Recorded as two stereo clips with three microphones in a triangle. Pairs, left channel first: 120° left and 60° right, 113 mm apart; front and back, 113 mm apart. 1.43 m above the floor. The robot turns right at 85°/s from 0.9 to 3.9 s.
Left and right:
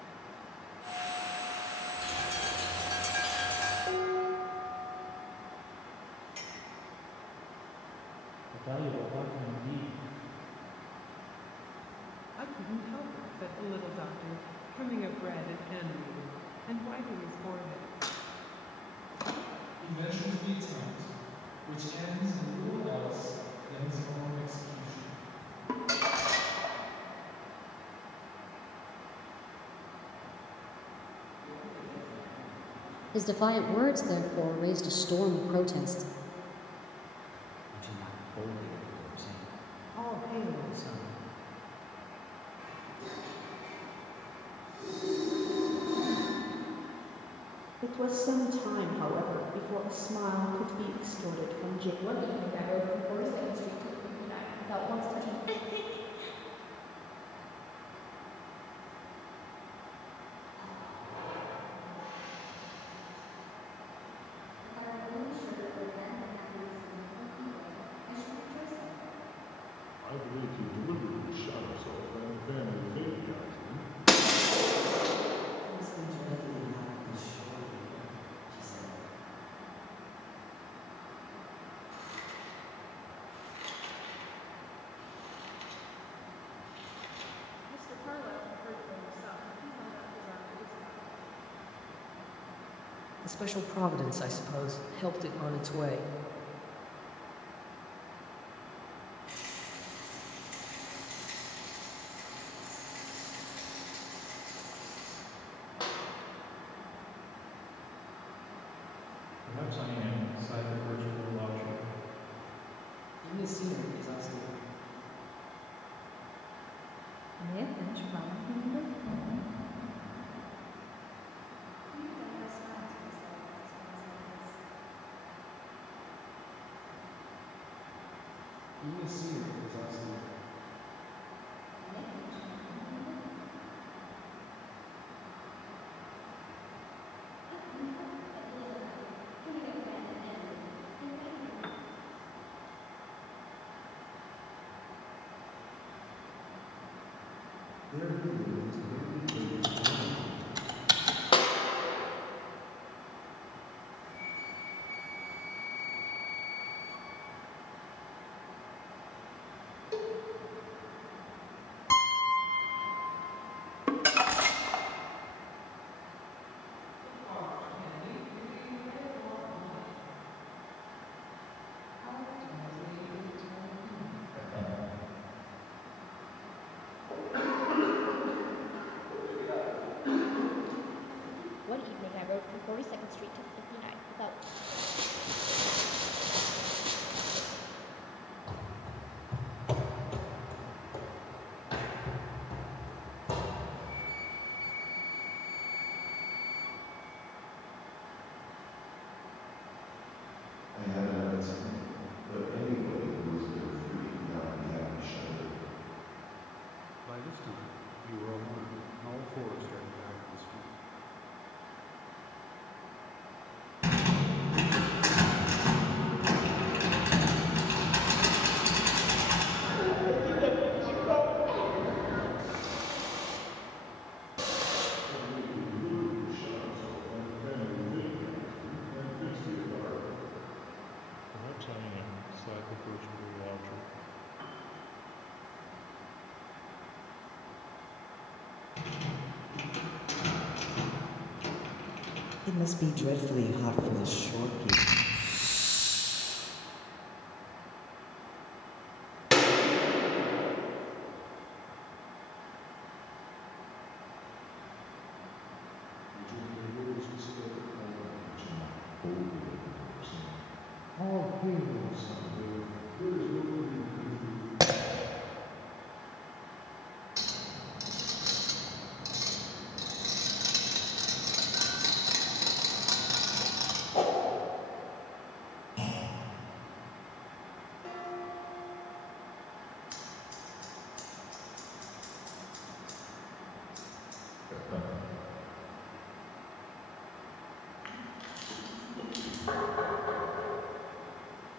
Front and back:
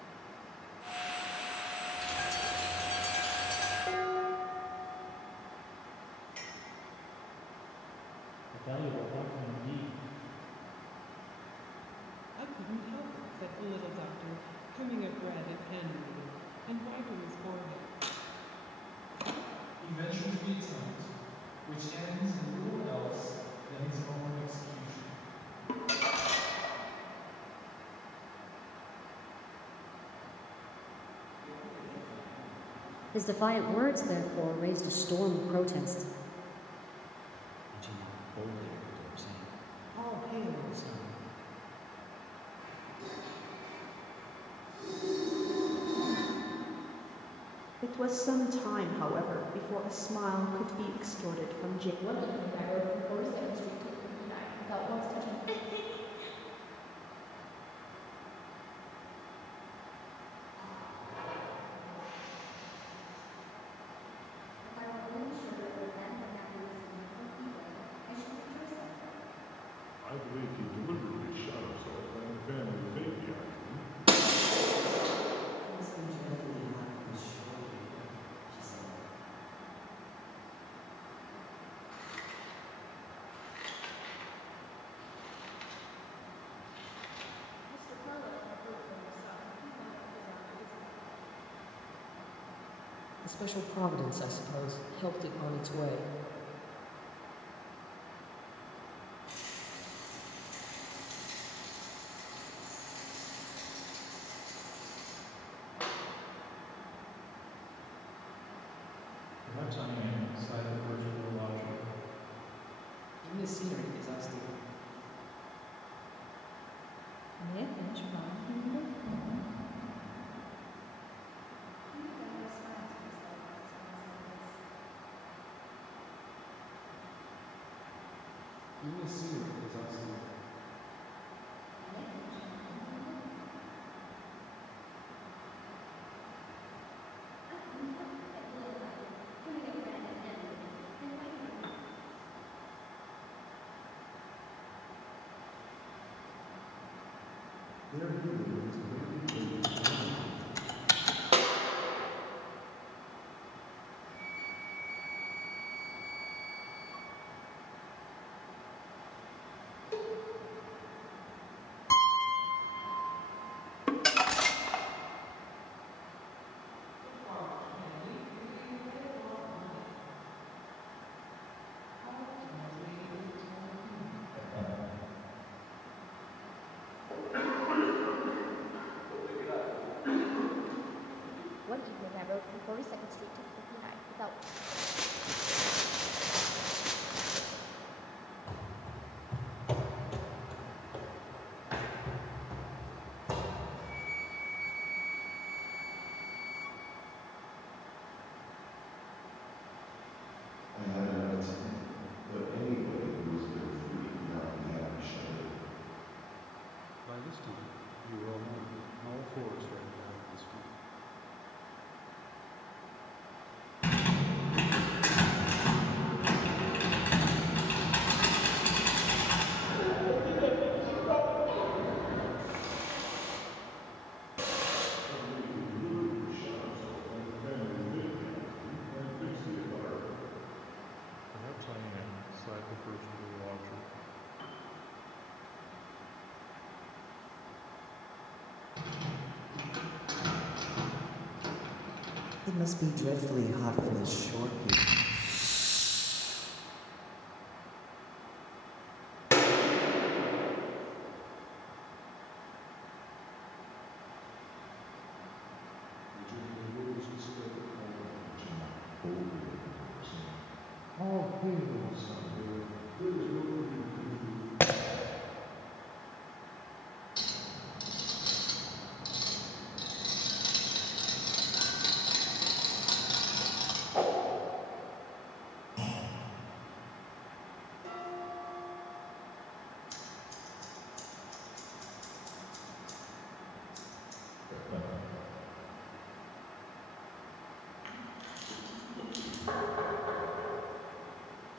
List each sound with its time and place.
2.0 s a bird: 90° right, 1.4 m; by 3.8 s 65° left, 1.4 m
3.9 s dishes clattering: 75° right, 1.1 m; by 5.1 s 70° right, 1.1 m
6.4 s a clink: 75° right, 1.3 m
8.5 s a man speaking: straight ahead, 0.9 m
12.4 s a woman speaking: 170° right, 0.9 m
18.0 s a crack: 175° left, 0.7 m
19.8 s a man speaking: 75° right, 3.5 m
25.7 s crumpling: 5° left, 1.0 m
31.4 s a man speaking: 135° left, 3 m
33.1 s a woman speaking: 70° left, 0.6 m
37.7 s a man speaking: 170° right, 1.1 m
42.6 s dishes clattering: 135° right, 3 m
47.8 s a woman speaking: 95° right, 0.7 m
52.0 s a woman speaking: 55° left, 1.7 m
55.5 s a giggle: 60° left, 0.8 m
60.5 s a running tap: 95° left, 3 m
64.6 s a woman speaking: 30° right, 1.5 m
70.0 s a man speaking: 75° left, 1.1 m
74.1 s breaking glass: 150° right, 1.2 m
75.6 s a man speaking: 170° left, 4.5 m
81.9 s scissors: 80° right, 1.4 m
87.7 s a woman speaking: 40° left, 0.8 m
93.2 s a man speaking: 35° left, 0.8 m
99.3 s a rattle: 20° left, 3 m
105.8 s a clap: 75° left, 1.4 m
109.5 s a man speaking: 130° right, 2.5 m
113.2 s a man speaking: 90° left, 1.6 m
117.4 s a woman speaking: 10° left, 0.8 m
119.0 s laughter: 170° left, 2 m
121.9 s a woman speaking: 125° right, 2.0 m
128.8 s a man speaking: 85° right, 1.3 m
131.8 s a woman speaking: 60° left, 3 m
137.5 s a woman speaking: 100° left, 3.5 m
141.6 s a piano: 40° left, 0.6 m
147.9 s a man speaking: 120° right, 1.9 m
149.3 s typing on a keyboard: 40° right, 0.6 m
151.3 s a clap: 160° left, 1.0 m
154.0 s a flute: 80° right, 1.0 m
159.9 s a cowbell: 45° right, 1.0 m
161.9 s a piano: 60° left, 1.3 m
163.9 s crumpling: 70° right, 0.6 m
167.0 s a woman speaking: 130° left, 4.5 m
172.0 s a woman speaking: 175° left, 2 m
174.3 s laughter: 155° right, 4 m
177.1 s a cough: 75° left, 2 m
181.7 s a woman speaking: 120° left, 0.5 m
184.4 s tearing paper: 95° right, 0.9 m
188.5 s running footsteps: 50° right, 1.8 m; by 193.5 s 120° left, 3 m
193.8 s a flute: 90° right, 0.7 m
200.7 s a man speaking: 175° right, 4.5 m
207.1 s a man speaking: 130° right, 0.9 m
213.8 s a rattle: 40° right, 1.3 m
219.6 s laughter: 30° left, 1.6 m
222.4 s a running tap: 110° right, 1.3 m
225.0 s a man speaking: 115° right, 2.5 m
231.3 s a man speaking: 120° left, 0.7 m
234.4 s a piano: 10° right, 1.4 m
238.8 s a rattle: 135° left, 0.8 m
242.5 s a man speaking: 125° left, 0.8 m
243.8 s writing: 165° left, 0.7 m
245.1 s a hiss: 170° right, 2.0 m
249.3 s a gunshot: 35° left, 1.1 m
256.1 s a man speaking: 150° left, 2.5 m
258.3 s a man speaking: 135° left, 0.9 m
262.3 s a man speaking: 155° left, 4 m
264.6 s breaking glass: 55° right, 0.5 m
267.2 s a clink: 10° right, 0.9 m
273.9 s a whoosh: 110° left, 1.3 m
275.8 s a clunk: 125° left, 2.5 m
277.8 s dishes clattering: 165° right, 1.9 m
279.9 s scissors: 15° left, 2 m
284.5 s laughter: 160° right, 1.4 m
287.9 s crushing: 160° right, 1.6 m
289.5 s knocking: 155° left, 4 m